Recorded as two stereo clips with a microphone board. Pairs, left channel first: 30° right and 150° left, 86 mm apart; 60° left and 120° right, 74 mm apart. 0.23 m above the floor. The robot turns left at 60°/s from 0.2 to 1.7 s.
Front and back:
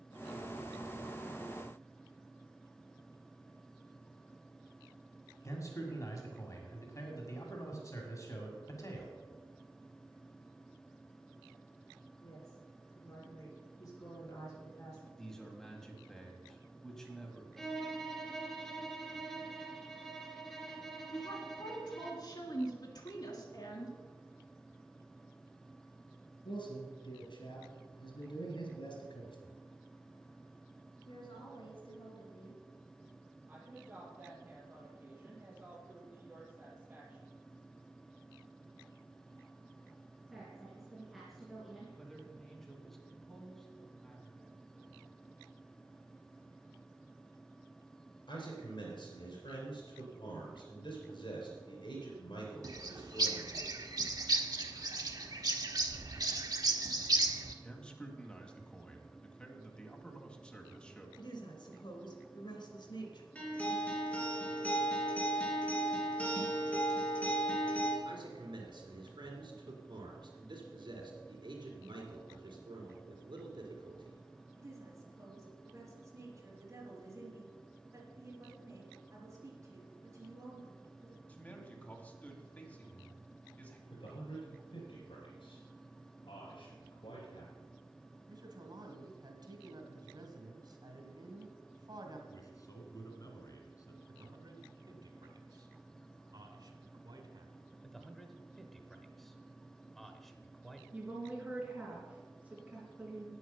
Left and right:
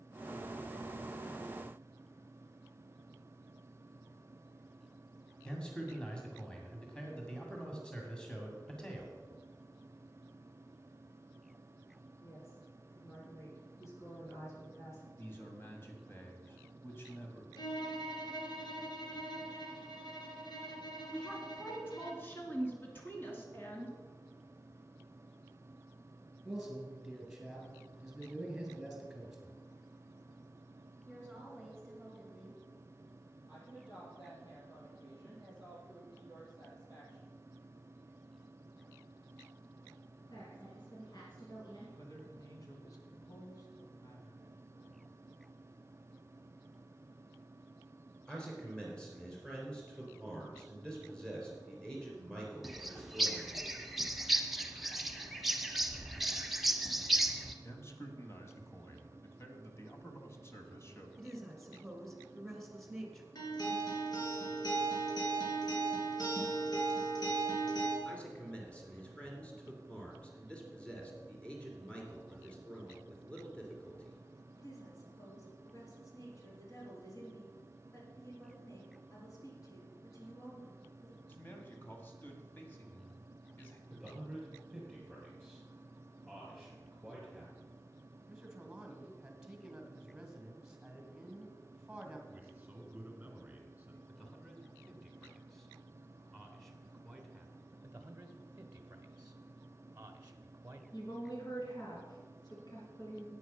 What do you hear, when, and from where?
5.5 s a man speaking: 10° right, 1.8 m
12.2 s a woman speaking: 15° left, 5.5 m
15.2 s a man speaking: 50° left, 1.7 m
17.6 s a violin: 55° left, 1.5 m
21.1 s a woman speaking: straight ahead, 2.5 m
26.4 s a man speaking: 35° right, 3 m
31.1 s a woman speaking: 25° right, 4.5 m
33.5 s a woman speaking: 80° left, 6 m
40.3 s a woman speaking: 60° left, 3 m
42.0 s a man speaking: 55° left, 2.5 m
48.3 s a man speaking: 20° right, 4 m
52.6 s a bird: 155° left, 1.1 m
57.6 s a man speaking: 40° left, 1.5 m
61.2 s a woman speaking: 30° right, 2.5 m
63.4 s a guitar: 45° left, 3 m
68.0 s a man speaking: 135° left, 3 m
74.6 s a woman speaking: 95° left, 4.5 m
81.3 s a man speaking: 25° left, 1.8 m
83.9 s a man speaking: 20° right, 4 m
88.3 s a man speaking: 160° left, 2 m
92.3 s a man speaking: 50° right, 2 m
94.1 s a man speaking: 145° left, 2 m
97.8 s a man speaking: 110° right, 1.0 m
100.9 s a woman speaking: 80° left, 3.5 m